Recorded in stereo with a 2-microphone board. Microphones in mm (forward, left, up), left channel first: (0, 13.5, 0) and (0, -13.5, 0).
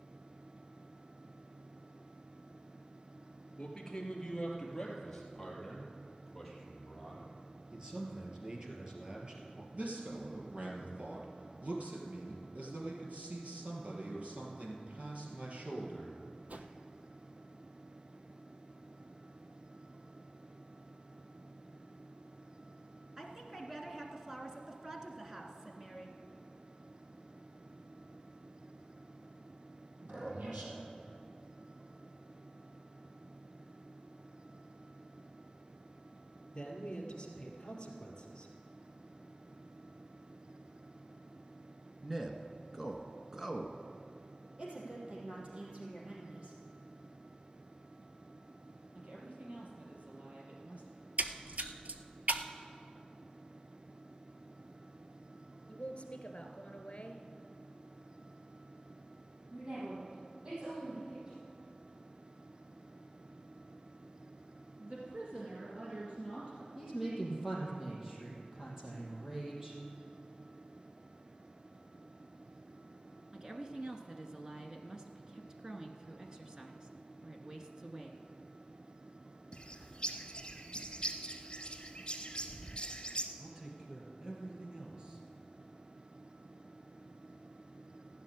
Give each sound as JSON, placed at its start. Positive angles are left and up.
{"t": 3.6, "sound": "a man speaking", "side_deg": 25, "distance_m": 2.0}
{"t": 7.7, "sound": "a man speaking", "side_deg": -30, "distance_m": 2.5}
{"t": 9.7, "sound": "a man speaking", "side_deg": -55, "distance_m": 3.0}
{"t": 16.5, "sound": "a whoosh", "side_deg": -65, "distance_m": 0.9}
{"t": 23.2, "sound": "a woman speaking", "side_deg": -20, "distance_m": 1.4}
{"t": 30.0, "sound": "a man speaking", "side_deg": -65, "distance_m": 4.5}
{"t": 36.5, "sound": "a man speaking", "side_deg": 30, "distance_m": 2.5}
{"t": 42.0, "sound": "a man speaking", "side_deg": -15, "distance_m": 1.2}
{"t": 44.6, "sound": "a woman speaking", "side_deg": -35, "distance_m": 3.5}
{"t": 48.9, "sound": "a woman speaking", "side_deg": -60, "distance_m": 3.5}
{"t": 51.2, "sound": "a splash", "side_deg": -65, "distance_m": 0.6}
{"t": 55.7, "sound": "a woman speaking", "side_deg": 40, "distance_m": 1.5}
{"t": 59.5, "sound": "a woman speaking", "side_deg": -35, "distance_m": 5.0}
{"t": 64.8, "sound": "a woman speaking", "side_deg": -50, "distance_m": 2.0}
{"t": 66.8, "sound": "a woman speaking", "side_deg": -15, "distance_m": 4.5}
{"t": 73.3, "sound": "a woman speaking", "side_deg": -30, "distance_m": 1.2}
{"t": 79.5, "sound": "a bird", "side_deg": 35, "distance_m": 1.2}
{"t": 83.4, "sound": "a man speaking", "side_deg": -30, "distance_m": 2.5}